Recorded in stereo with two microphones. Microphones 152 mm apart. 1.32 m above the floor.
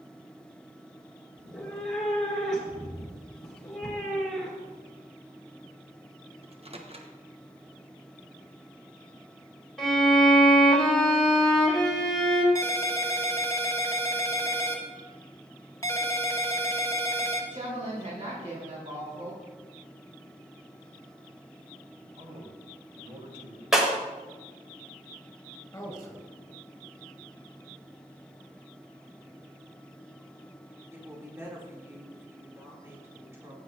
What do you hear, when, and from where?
1.4 s a cat meowing: 5° left (ahead or behind), 2.5 m
6.4 s a microwave: 40° right (ahead or behind), 0.9 m
9.8 s a violin: 5° left (ahead or behind), 1.9 m
12.6 s a ringtone: 20° left (ahead or behind), 1.1 m
17.5 s a woman speaking: 50° right (ahead or behind), 3 m
22.0 s a man speaking: 45° right (ahead or behind), 2.5 m
23.7 s breaking glass: 5° right (ahead or behind), 1.8 m
25.7 s a man speaking: 20° left (ahead or behind), 3.5 m
30.9 s a woman speaking: 20° right (ahead or behind), 2 m